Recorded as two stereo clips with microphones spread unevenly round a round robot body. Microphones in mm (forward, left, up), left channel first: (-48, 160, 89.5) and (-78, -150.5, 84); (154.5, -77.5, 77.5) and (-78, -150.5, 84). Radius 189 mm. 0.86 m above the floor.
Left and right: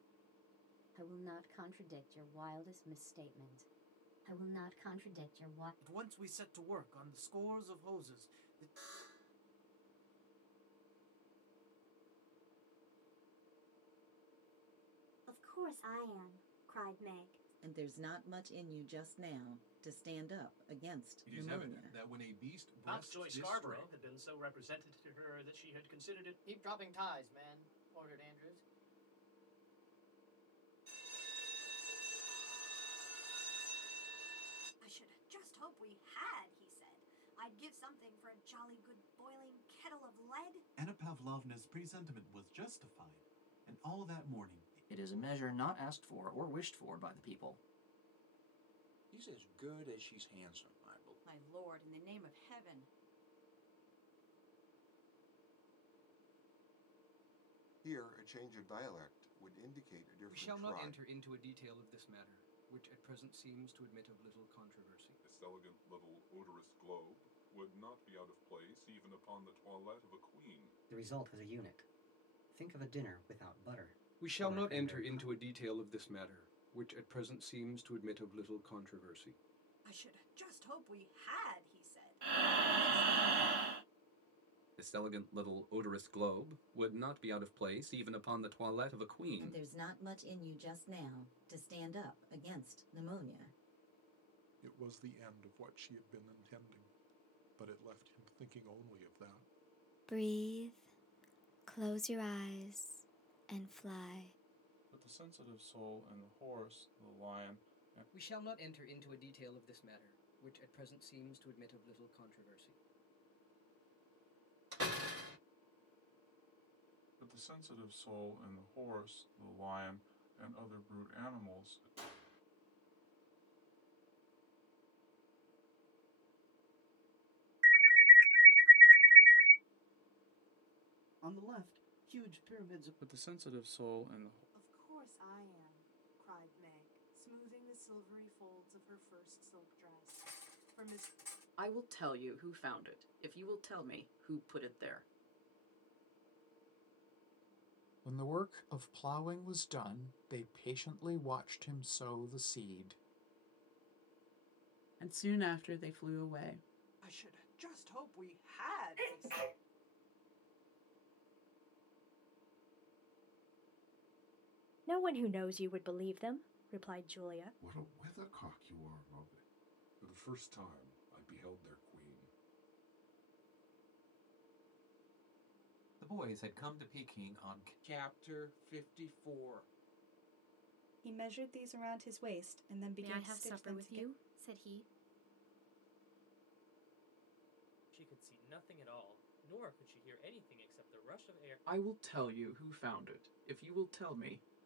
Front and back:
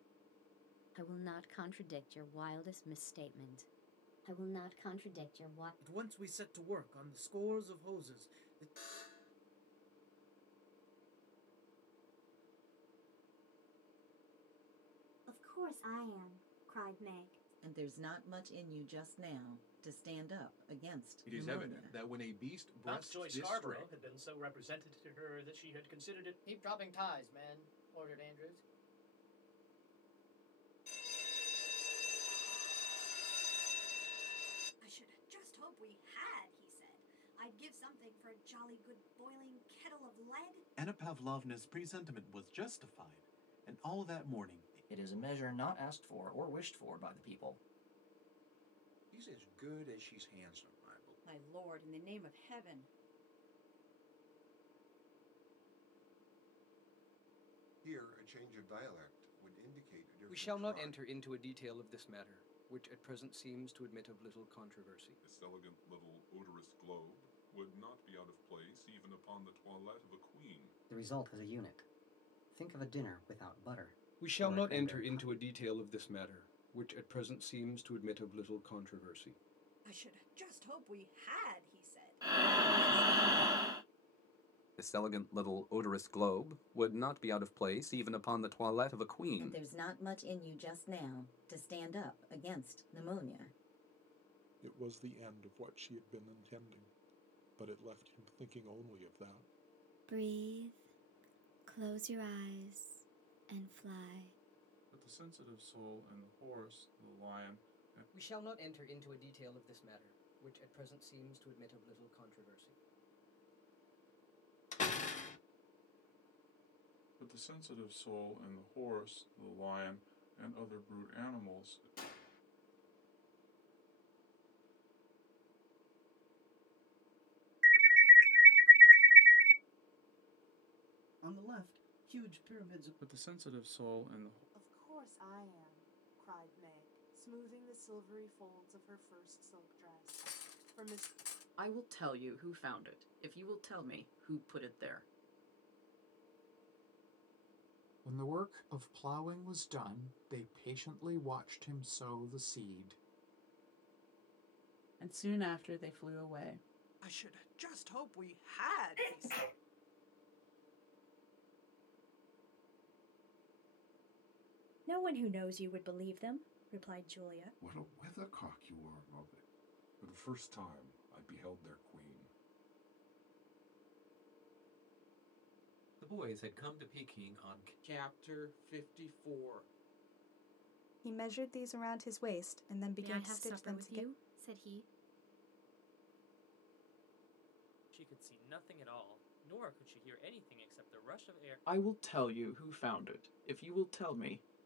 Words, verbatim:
I will not contradict your wildest misstatement. I will not contradict your what. But once we set to work on the scores of hoses, the Of course I am, cried Meg. And there's not much in you just now to stand up against It is pneumonia. Evident that when a beast breasts Joyce this Scarborough strait, had been so represented to her that she had considered it. Keep dropping ties, man, ordered Andrews. I should just hope we had, he said. I'd give something for a jolly good boiling kettle of lead. Anna Pavlovna's presentiment was justified, and all that morning. It is a measure not asked for or wished for by the people. She's as good as she's handsome, I believe. My lord, in the name of heaven. Here, a change of dialect would indicate a different We shall not tribe. enter into a detail of this matter, which at present seems to admit of little controversy. This elegant little odorous globe would not be out of place even upon the toilette of a queen. The result is a eunuch. Think of a dinner without butter. We shall not enter into a detail of this matter, which at present seems to admit of little controversy. I should just hope we had, he said. This elegant little odorous globe would not be out of place even upon the toilette of a queen. And there's not much in you just now to stand up against pneumonia. It was the end of what she had been intending, but it left him thinking only of that. Breathe, close your eyes, and fly. But the sensitive soul and the horse, the lion... And we shall not enter into a detail of this matter, which at present seems to admit of little controversy. But the sensitive soul and the horse, the lion, and other brute animals... On the left, huge pyramids of... But the sensitive soul and the... Of course I am, cried Meg, smoothing the silvery folds of her first silk dress. For Miss... I will tell you who found it, if you will tell me who put it there. When the work of plowing was done, they patiently watched him sow the seed. And soon after they flew away. I should just hope we had, he said. No one who knows you would believe them, replied Julia. What a weathercock you are, Mother. For the first time, I beheld their queen. The boys had come to Peking on Chapter fifty-four. He measured these around his waist and then began May I to have stitch supper them with together. You? Said he. She could see nothing at all, nor could she hear anything except the rush of air. I will tell you who found it, if you will tell me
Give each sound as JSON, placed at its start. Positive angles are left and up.
{"t": 0.9, "sound": "a woman speaking", "azimuth_deg": -20, "distance_m": 0.6}
{"t": 4.2, "sound": "a woman speaking", "azimuth_deg": -50, "distance_m": 1.2}
{"t": 5.8, "sound": "a man speaking", "azimuth_deg": -115, "distance_m": 0.8}
{"t": 8.8, "sound": "a buzzer", "azimuth_deg": -40, "distance_m": 1.4}
{"t": 15.3, "sound": "a woman speaking", "azimuth_deg": -130, "distance_m": 1.0}
{"t": 17.6, "sound": "a woman speaking", "azimuth_deg": -145, "distance_m": 0.5}
{"t": 21.3, "sound": "a man speaking", "azimuth_deg": -75, "distance_m": 0.9}
{"t": 22.9, "sound": "a man speaking", "azimuth_deg": -95, "distance_m": 1.6}
{"t": 26.5, "sound": "a man speaking", "azimuth_deg": -35, "distance_m": 1.7}
{"t": 30.9, "sound": "a bell", "azimuth_deg": -45, "distance_m": 0.7}
{"t": 34.8, "sound": "a woman speaking", "azimuth_deg": -115, "distance_m": 1.6}
{"t": 40.8, "sound": "a man speaking", "azimuth_deg": -70, "distance_m": 1.4}
{"t": 44.9, "sound": "a man speaking", "azimuth_deg": 65, "distance_m": 0.9}
{"t": 49.1, "sound": "a man speaking", "azimuth_deg": -160, "distance_m": 0.8}
{"t": 51.2, "sound": "a woman speaking", "azimuth_deg": -105, "distance_m": 1.0}
{"t": 57.8, "sound": "a man speaking", "azimuth_deg": 165, "distance_m": 0.8}
{"t": 60.3, "sound": "a man speaking", "azimuth_deg": -70, "distance_m": 0.8}
{"t": 65.2, "sound": "a man speaking", "azimuth_deg": 0, "distance_m": 1.2}
{"t": 70.9, "sound": "a man speaking", "azimuth_deg": -50, "distance_m": 1.3}
{"t": 74.2, "sound": "a man speaking", "azimuth_deg": -10, "distance_m": 0.6}
{"t": 79.8, "sound": "a woman speaking", "azimuth_deg": -115, "distance_m": 0.8}
{"t": 82.2, "sound": "breathing", "azimuth_deg": -90, "distance_m": 0.6}
{"t": 84.8, "sound": "a man speaking", "azimuth_deg": -60, "distance_m": 0.6}
{"t": 89.4, "sound": "a woman speaking", "azimuth_deg": -65, "distance_m": 0.9}
{"t": 94.6, "sound": "a man speaking", "azimuth_deg": -95, "distance_m": 0.5}
{"t": 100.1, "sound": "a woman speaking", "azimuth_deg": 175, "distance_m": 0.5}
{"t": 104.9, "sound": "a man speaking", "azimuth_deg": -160, "distance_m": 1.3}
{"t": 108.1, "sound": "a man speaking", "azimuth_deg": 75, "distance_m": 1.0}
{"t": 114.7, "sound": "a door slam", "azimuth_deg": -45, "distance_m": 1.2}
{"t": 117.2, "sound": "a man speaking", "azimuth_deg": -30, "distance_m": 1.7}
{"t": 122.0, "sound": "a gunshot", "azimuth_deg": -30, "distance_m": 1.4}
{"t": 127.6, "sound": "an alarm", "azimuth_deg": -125, "distance_m": 1.4}
{"t": 131.2, "sound": "a man speaking", "azimuth_deg": -120, "distance_m": 1.4}
{"t": 133.0, "sound": "a man speaking", "azimuth_deg": -140, "distance_m": 0.6}
{"t": 134.5, "sound": "a woman speaking", "azimuth_deg": -90, "distance_m": 1.4}
{"t": 140.1, "sound": "cutlery clinking", "azimuth_deg": -15, "distance_m": 0.8}
{"t": 141.6, "sound": "a woman speaking", "azimuth_deg": -135, "distance_m": 0.9}
{"t": 148.1, "sound": "a woman speaking", "azimuth_deg": 150, "distance_m": 0.6}
{"t": 155.0, "sound": "a woman speaking", "azimuth_deg": 105, "distance_m": 0.7}
{"t": 157.0, "sound": "a woman speaking", "azimuth_deg": -10, "distance_m": 0.6}
{"t": 159.0, "sound": "a sneeze", "azimuth_deg": -35, "distance_m": 1.8}
{"t": 164.9, "sound": "a woman speaking", "azimuth_deg": -175, "distance_m": 0.5}
{"t": 167.6, "sound": "a man speaking", "azimuth_deg": -30, "distance_m": 1.9}
{"t": 170.0, "sound": "a man speaking", "azimuth_deg": -90, "distance_m": 1.0}
{"t": 176.0, "sound": "a man speaking", "azimuth_deg": -170, "distance_m": 1.3}
{"t": 177.8, "sound": "a woman speaking", "azimuth_deg": 35, "distance_m": 0.9}
{"t": 181.0, "sound": "a woman speaking", "azimuth_deg": -50, "distance_m": 0.5}
{"t": 183.0, "sound": "a woman speaking", "azimuth_deg": -135, "distance_m": 0.6}
{"t": 187.9, "sound": "a man speaking", "azimuth_deg": 25, "distance_m": 0.6}
{"t": 191.7, "sound": "a woman speaking", "azimuth_deg": -45, "distance_m": 0.9}